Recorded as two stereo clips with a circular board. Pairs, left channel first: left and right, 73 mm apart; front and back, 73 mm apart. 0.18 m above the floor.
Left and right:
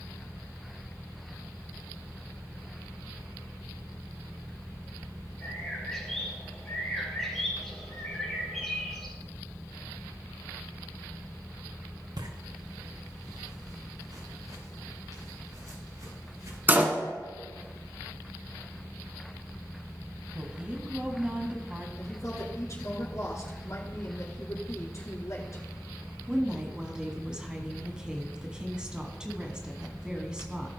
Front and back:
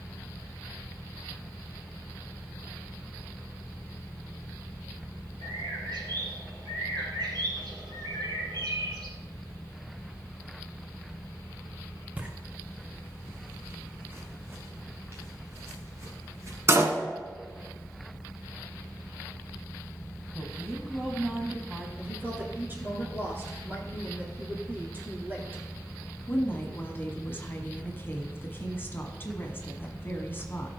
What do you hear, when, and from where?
5.4 s a bird: 175° left, 4 m
12.2 s footsteps: 110° right, 1.3 m; by 16.6 s 130° right, 6 m
16.7 s a door slam: 145° right, 1.1 m
20.4 s a woman speaking: 120° right, 1.0 m
22.0 s a woman speaking: 125° left, 2.5 m
26.3 s a woman speaking: 20° right, 1.5 m